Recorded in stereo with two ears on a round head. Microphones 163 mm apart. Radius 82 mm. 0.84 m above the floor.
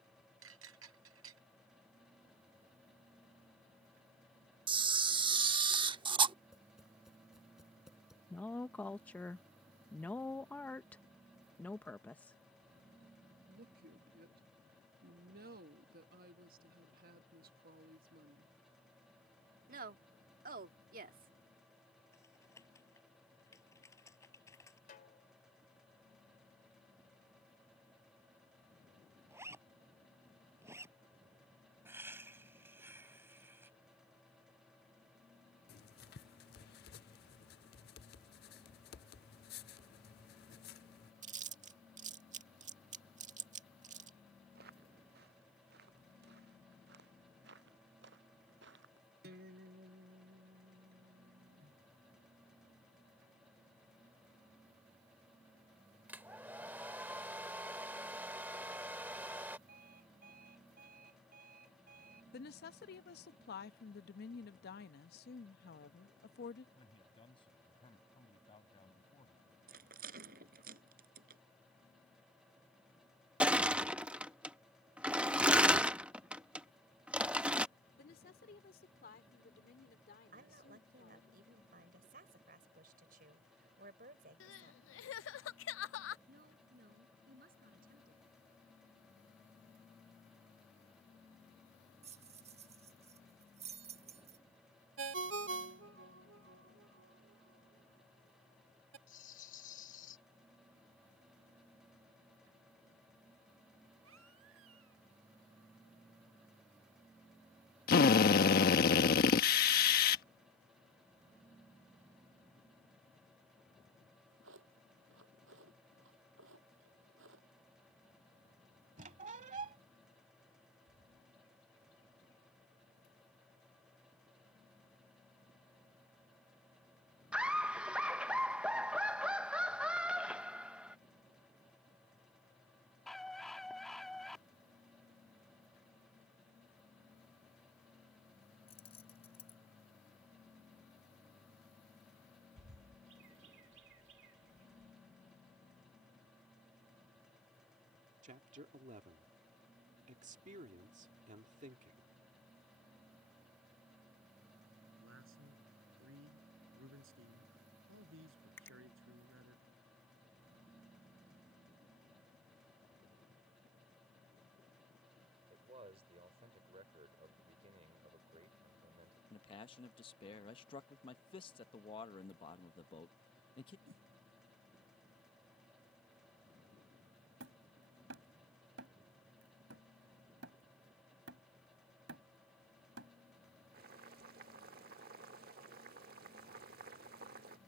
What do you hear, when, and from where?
0.4 s dishes clattering: 80° right
4.7 s a camera shutter: 25° right (ahead or behind)
6.5 s tapping: 5° right (ahead or behind)
8.3 s a woman speaking: 10° left (ahead or behind)
13.5 s a woman speaking: 55° right (ahead or behind)
19.7 s a woman speaking: 50° right (ahead or behind)
22.1 s typing on a keyboard: 15° left (ahead or behind)
24.9 s a snare drum: 50° left (ahead or behind)
29.3 s a zipper: 15° right (ahead or behind)
31.9 s laughter: 15° right (ahead or behind)
35.7 s writing: 60° left (ahead or behind)
41.2 s chewing: 45° right (ahead or behind)
44.5 s footsteps: 60° right (ahead or behind); by 49.1 s 75° right (ahead or behind)
49.2 s a guitar: 55° right (ahead or behind)
56.1 s a hair dryer: 10° right (ahead or behind)
59.7 s an alarm clock: 50° right (ahead or behind)
62.3 s a woman speaking: 60° left (ahead or behind)
66.8 s a man speaking: 30° left (ahead or behind)
69.7 s a rattle: 50° right (ahead or behind)
73.4 s crushing: 5° right (ahead or behind)
78.0 s a woman speaking: 50° left (ahead or behind)
80.3 s a woman speaking: 50° right (ahead or behind)
84.4 s crying: 75° left (ahead or behind)
86.3 s a woman speaking: 50° right (ahead or behind)
92.0 s keys jangling: 35° right (ahead or behind)
95.0 s a ringtone: 75° right (ahead or behind)
99.1 s a rattle: 45° left (ahead or behind)
104.0 s a baby crying: 80° right
107.9 s a drill: 55° left (ahead or behind)
114.0 s a drawer: 85° right
119.0 s a squeak: 45° right (ahead or behind)
120.9 s a bird: 80° left
127.3 s laughter: 5° right (ahead or behind)
133.1 s a scream: centre (ahead or behind)
138.7 s keys jangling: 35° left (ahead or behind)
142.6 s a bird: 75° right (ahead or behind)
148.2 s a man speaking: 45° right (ahead or behind)
155.0 s a man speaking: 85° right
158.6 s a finger snap: 15° left (ahead or behind)
165.5 s a man speaking: 35° right (ahead or behind)
169.3 s a man speaking: 30° left (ahead or behind)
173.9 s a whoosh: 80° right
177.4 s hammering: 75° right (ahead or behind)
183.7 s boiling: 55° right (ahead or behind)